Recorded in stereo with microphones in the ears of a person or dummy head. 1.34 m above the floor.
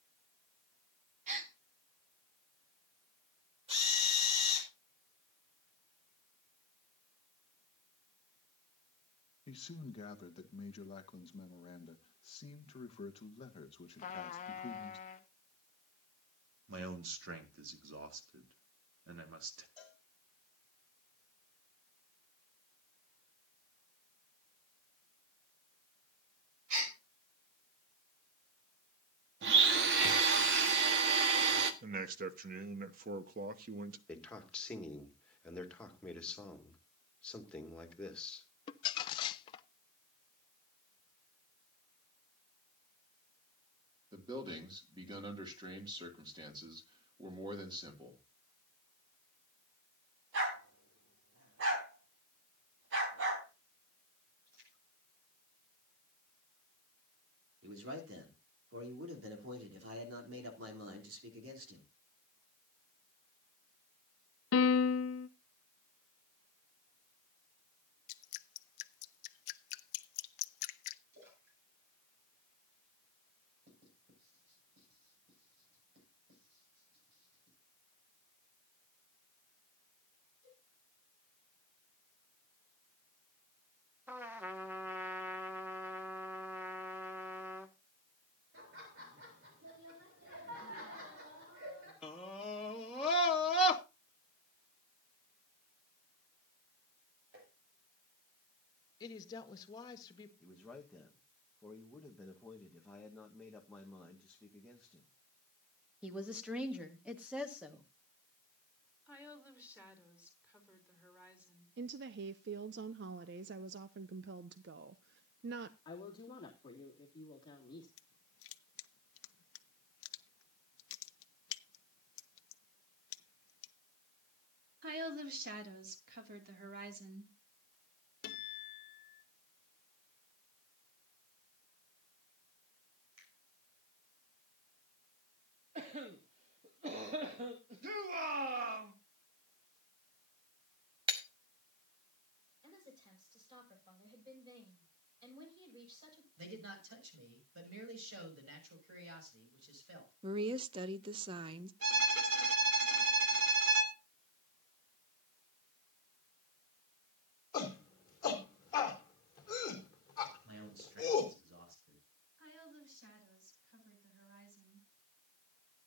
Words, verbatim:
He soon gathered that Major Lackland's memoranda seemed to refer to letters which had passed between them. My own strength is exhausted, and I must... The next afternoon at four o'clock he went... They talked singing, and their talk made a song, something like this. The buildings, begun under strange circumstances, were more than simple. He was right then, for he would have been appointed if I had not made up my mind to speak against him. It is doubtless wise to be... He was right then, for he would have been appointed if I had not made up my mind to speak against him. He was a stranger. It says so. Isle of shadows covered the horizon. Into the hayfields on holidays I was often compelled to go. Not... I will do one up for you if you will tell me. Isles of shadows covered the horizon. Emma's attempts to stop her father had been vain, and when he had reached such a... They did not touch me, but merely showed the natural curiosity which is felt. Maria studied the signs. My own strength is exhausted. Isles of shadows covered the horizon.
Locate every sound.
1.3 s a gasp: 45° right (ahead or behind), 1.5 m
3.7 s a drill: 30° right (ahead or behind), 4 m
9.5 s a man speaking: 35° left (ahead or behind), 1.3 m
14.0 s a trumpet: 35° left (ahead or behind), 0.6 m
16.7 s a man speaking: 85° right, 2 m
19.8 s a cowbell: 5° left (ahead or behind), 3 m
26.7 s a gasp: 50° right (ahead or behind), 4 m
29.4 s a blender: 70° right (ahead or behind), 1.5 m
31.8 s a man speaking: 55° right (ahead or behind), 1.2 m
34.1 s a man speaking: 5° left (ahead or behind), 2 m
38.7 s crumpling: 30° left (ahead or behind), 0.6 m
44.1 s a man speaking: 25° right (ahead or behind), 2.5 m
50.3 s a dog barking: 75° right (ahead or behind), 4 m
54.5 s a splash: 60° right (ahead or behind), 5 m
57.6 s a man speaking: 75° right (ahead or behind), 3.5 m
64.5 s a piano: 75° left (ahead or behind), 0.8 m
68.1 s dripping: 50° left (ahead or behind), 0.7 m
71.1 s a splash: 65° right (ahead or behind), 9 m
73.7 s writing: 60° right (ahead or behind), 7 m
80.4 s a cowbell: 65° right (ahead or behind), 9.5 m
84.1 s a trumpet: 10° right (ahead or behind), 1.0 m
88.5 s laughter: 70° right (ahead or behind), 3.5 m
92.0 s a scream: centre (ahead or behind), 2 m
97.3 s tapping: 75° right (ahead or behind), 7 m
99.0 s a woman speaking: 25° left (ahead or behind), 1.6 m
100.4 s a man speaking: centre (ahead or behind), 1.4 m
106.0 s a woman speaking: centre (ahead or behind), 1.6 m
109.1 s a woman speaking: 10° right (ahead or behind), 3.5 m
111.8 s a woman speaking: 65° right (ahead or behind), 0.6 m
115.8 s a woman speaking: 25° left (ahead or behind), 3 m
118.0 s crushing: 65° left (ahead or behind), 0.8 m
124.8 s a woman speaking: 60° right (ahead or behind), 2.5 m
128.2 s a guitar: 60° left (ahead or behind), 1.4 m
133.2 s a finger snap: 80° right, 4.5 m
135.8 s a cough: 40° right (ahead or behind), 1.7 m
137.8 s a shout: 55° right (ahead or behind), 2 m
141.1 s breaking glass: 25° right (ahead or behind), 1.1 m
142.6 s a woman speaking: 30° right (ahead or behind), 6 m
146.4 s a man speaking: 90° right, 6 m
150.2 s a woman speaking: 35° right (ahead or behind), 0.6 m
151.8 s a violin: 85° right, 3 m
157.5 s a shout: 20° left (ahead or behind), 4.5 m
160.4 s a man speaking: 80° right, 7.5 m
162.4 s a woman speaking: 70° right (ahead or behind), 7 m